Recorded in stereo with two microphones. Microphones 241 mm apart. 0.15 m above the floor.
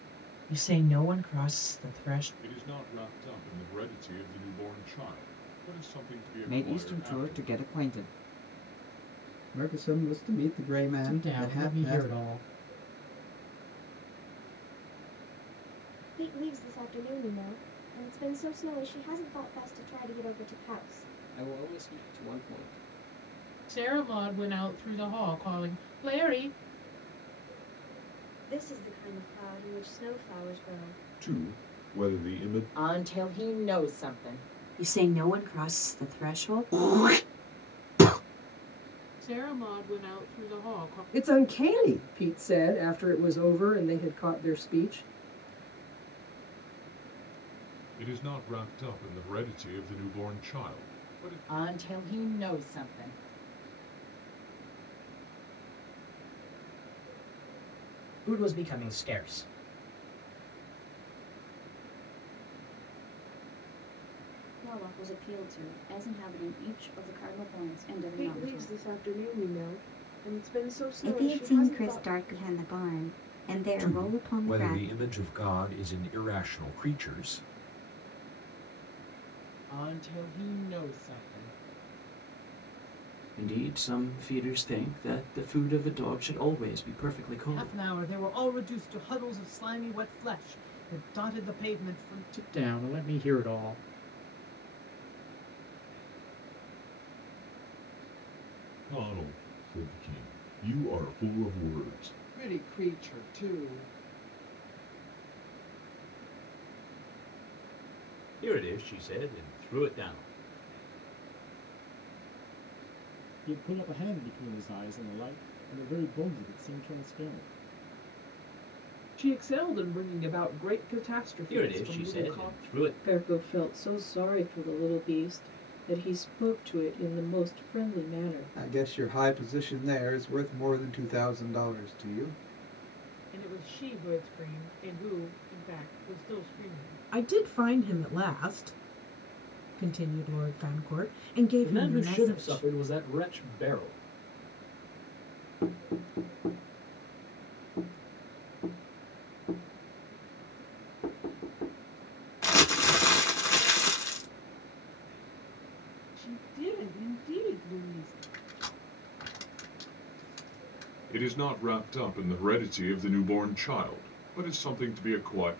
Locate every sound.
0.5 s a woman speaking: 35° left (ahead or behind), 1.9 m
2.4 s a man speaking: 30° left (ahead or behind), 1.8 m
6.5 s a man speaking: 25° left (ahead or behind), 1.2 m
9.5 s a man speaking: 15° left (ahead or behind), 1.6 m
11.0 s a man speaking: 20° right (ahead or behind), 1.5 m
16.2 s a woman speaking: 25° left (ahead or behind), 1.5 m
21.4 s a man speaking: 35° left (ahead or behind), 1.4 m
23.7 s a woman speaking: 30° left (ahead or behind), 2 m
28.5 s a woman speaking: 30° left (ahead or behind), 1.9 m
31.2 s a man speaking: 35° left (ahead or behind), 1.5 m
32.8 s a woman speaking: 5° left (ahead or behind), 1.6 m
34.8 s a woman speaking: 15° right (ahead or behind), 1.2 m
36.7 s throat clearing: 10° right (ahead or behind), 0.6 m
39.2 s a woman speaking: 5° right (ahead or behind), 1.2 m
41.1 s a woman speaking: 10° right (ahead or behind), 1.0 m
48.0 s a man speaking: 5° right (ahead or behind), 1.0 m
51.5 s a woman speaking: 15° right (ahead or behind), 1.6 m
58.3 s a man speaking: 15° left (ahead or behind), 2 m
64.6 s a woman speaking: 10° left (ahead or behind), 1.8 m
68.2 s a woman speaking: 15° left (ahead or behind), 1.8 m
71.0 s a woman speaking: 5° right (ahead or behind), 1.1 m
73.8 s a man speaking: 25° left (ahead or behind), 2.0 m
79.7 s a woman speaking: 25° left (ahead or behind), 1.2 m
83.4 s a man speaking: 10° left (ahead or behind), 1.5 m
87.5 s a man speaking: 15° left (ahead or behind), 1.1 m
92.3 s a man speaking: centre (ahead or behind), 1.2 m
98.9 s a man speaking: 25° right (ahead or behind), 1.8 m
102.4 s a woman speaking: 25° left (ahead or behind), 1.2 m
108.4 s a man speaking: 20° left (ahead or behind), 1.1 m
113.5 s a man speaking: 20° left (ahead or behind), 1.5 m
119.2 s a woman speaking: 25° right (ahead or behind), 1.3 m
121.5 s a man speaking: 25° left (ahead or behind), 1.2 m
123.0 s a woman speaking: 35° left (ahead or behind), 1.9 m
128.6 s a man speaking: 30° left (ahead or behind), 1.1 m
133.3 s a woman speaking: 25° left (ahead or behind), 1.7 m
137.1 s a woman speaking: 5° right (ahead or behind), 1.2 m
141.6 s a man speaking: 30° left (ahead or behind), 1.3 m
145.6 s knocking: 30° left (ahead or behind), 1.1 m
152.4 s crumpling: 10° left (ahead or behind), 0.9 m
156.2 s a woman speaking: 15° left (ahead or behind), 1.4 m
158.2 s crushing: 10° left (ahead or behind), 2.5 m
161.1 s a man speaking: 15° left (ahead or behind), 1.4 m